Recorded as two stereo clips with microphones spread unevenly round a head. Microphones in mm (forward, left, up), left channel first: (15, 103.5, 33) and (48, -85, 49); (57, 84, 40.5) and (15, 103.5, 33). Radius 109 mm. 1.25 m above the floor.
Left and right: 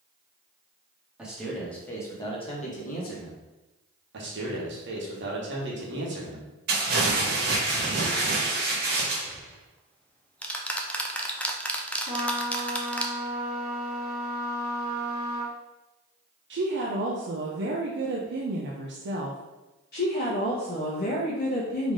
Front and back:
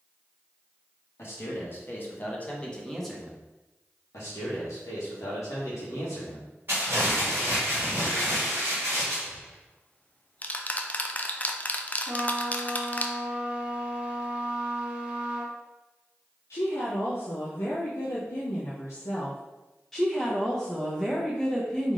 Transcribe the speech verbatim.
I stared at his face without attempting to answer him. I stared at his face without attempting to answer him. She had also a very good opinion of herself. She had also a very good opinion.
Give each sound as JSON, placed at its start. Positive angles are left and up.
{"t": 1.2, "sound": "a man speaking", "azimuth_deg": 5, "distance_m": 2.0}
{"t": 4.1, "sound": "a man speaking", "azimuth_deg": -55, "distance_m": 1.6}
{"t": 6.7, "sound": "crumpling", "azimuth_deg": -125, "distance_m": 1.0}
{"t": 9.2, "sound": "ticking", "azimuth_deg": 25, "distance_m": 0.7}
{"t": 12.1, "sound": "a trumpet", "azimuth_deg": 90, "distance_m": 1.6}
{"t": 16.5, "sound": "a woman speaking", "azimuth_deg": -55, "distance_m": 0.7}
{"t": 19.9, "sound": "a woman speaking", "azimuth_deg": 60, "distance_m": 1.0}